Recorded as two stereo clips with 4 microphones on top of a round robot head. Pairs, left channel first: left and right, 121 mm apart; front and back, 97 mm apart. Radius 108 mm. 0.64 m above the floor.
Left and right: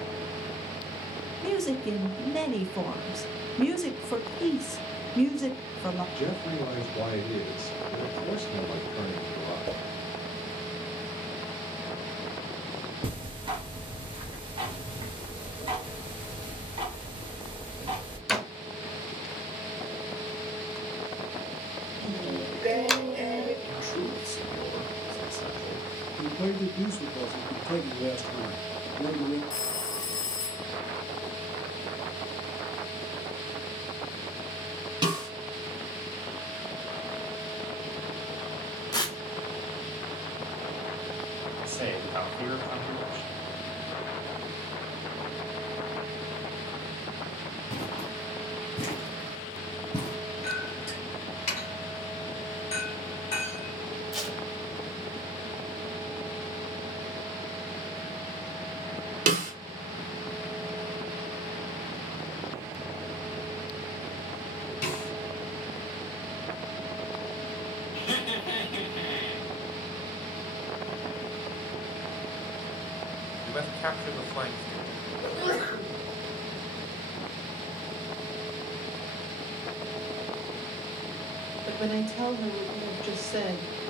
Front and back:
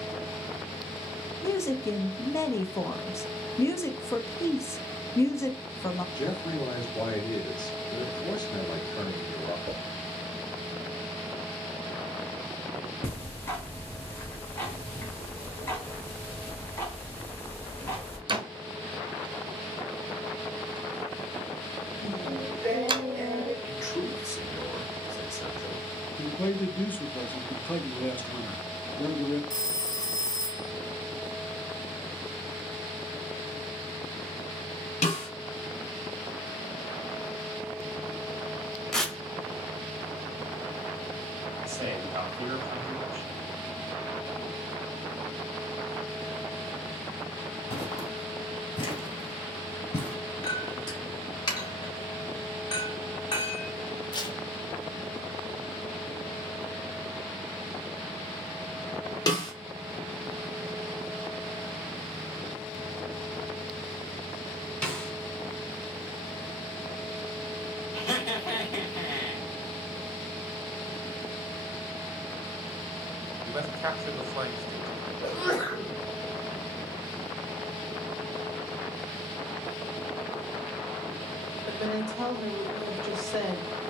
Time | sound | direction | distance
1.4 | a woman speaking | 5° left | 0.6 m
6.2 | a man speaking | 45° left | 1.3 m
9.7 | a drawer | 125° right | 0.8 m
13.0 | ticking | 60° right | 1.2 m
18.3 | a door slam | straight behind | 0.7 m
22.0 | singing | 105° right | 1.4 m
23.6 | a man speaking | 50° left | 2.5 m
26.2 | a man speaking | 50° left | 0.8 m
29.5 | a phone ringing | 40° left | 0.8 m
35.0 | a snare drum | 25° right | 1.0 m
38.9 | tearing paper | 80° left | 1.1 m
41.6 | a man speaking | 125° right | 1.9 m
47.7 | footsteps | 20° left | 1.6 m
50.4 | a clink | 45° left | 2 m
54.1 | tape being pulled | 5° right | 1.1 m
59.3 | a snare drum | 60° right | 0.8 m
64.8 | a snare drum | 80° left | 1.1 m
67.9 | laughter | 55° left | 2.5 m
73.5 | a man speaking | 150° left | 0.9 m
75.2 | a sneeze | 40° left | 2 m
81.7 | a woman speaking | 90° right | 1.8 m